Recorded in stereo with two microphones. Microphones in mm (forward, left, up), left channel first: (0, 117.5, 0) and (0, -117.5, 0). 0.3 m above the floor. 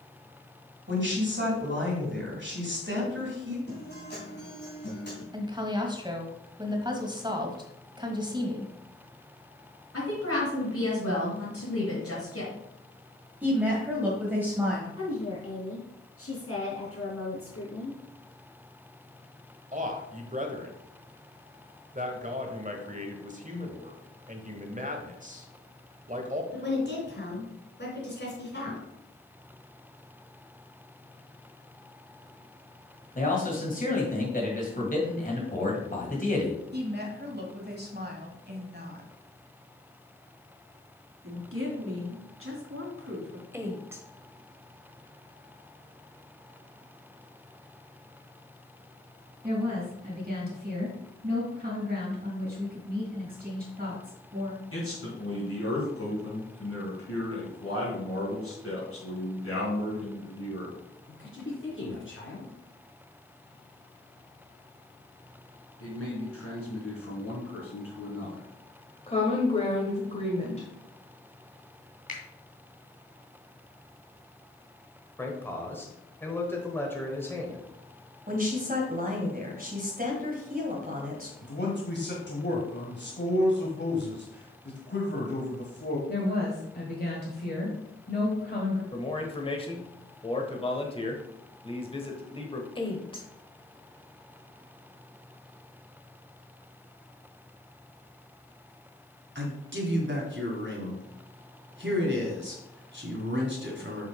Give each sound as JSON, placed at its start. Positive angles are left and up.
{"t": 0.9, "sound": "a woman speaking", "side_deg": -50, "distance_m": 2.5}
{"t": 3.7, "sound": "a guitar", "side_deg": 45, "distance_m": 3.0}
{"t": 5.3, "sound": "a woman speaking", "side_deg": -20, "distance_m": 1.4}
{"t": 9.9, "sound": "a woman speaking", "side_deg": 75, "distance_m": 4.5}
{"t": 13.4, "sound": "a woman speaking", "side_deg": -5, "distance_m": 1.5}
{"t": 15.0, "sound": "a woman speaking", "side_deg": 70, "distance_m": 3.0}
{"t": 19.7, "sound": "a man speaking", "side_deg": -30, "distance_m": 1.2}
{"t": 26.5, "sound": "a woman speaking", "side_deg": 50, "distance_m": 3.0}
{"t": 33.1, "sound": "a man speaking", "side_deg": 35, "distance_m": 2.0}
{"t": 36.7, "sound": "a woman speaking", "side_deg": -45, "distance_m": 1.6}
{"t": 41.2, "sound": "a woman speaking", "side_deg": -60, "distance_m": 2.0}
{"t": 43.5, "sound": "a woman speaking", "side_deg": -10, "distance_m": 1.2}
{"t": 49.4, "sound": "a woman speaking", "side_deg": -35, "distance_m": 3.0}
{"t": 54.7, "sound": "a man speaking", "side_deg": 65, "distance_m": 3.5}
{"t": 61.1, "sound": "a woman speaking", "side_deg": 55, "distance_m": 3.0}
{"t": 65.8, "sound": "a man speaking", "side_deg": 70, "distance_m": 3.0}
{"t": 69.1, "sound": "a woman speaking", "side_deg": 30, "distance_m": 1.5}
{"t": 72.1, "sound": "a finger snap", "side_deg": 35, "distance_m": 2.5}
{"t": 75.2, "sound": "a man speaking", "side_deg": 10, "distance_m": 1.4}
{"t": 78.3, "sound": "a woman speaking", "side_deg": -35, "distance_m": 2.0}
{"t": 81.4, "sound": "a man speaking", "side_deg": 50, "distance_m": 1.4}
{"t": 86.1, "sound": "a woman speaking", "side_deg": 45, "distance_m": 1.6}
{"t": 88.9, "sound": "a man speaking", "side_deg": 25, "distance_m": 1.0}
{"t": 92.8, "sound": "a woman speaking", "side_deg": 20, "distance_m": 1.4}
{"t": 99.3, "sound": "a man speaking", "side_deg": -50, "distance_m": 2.0}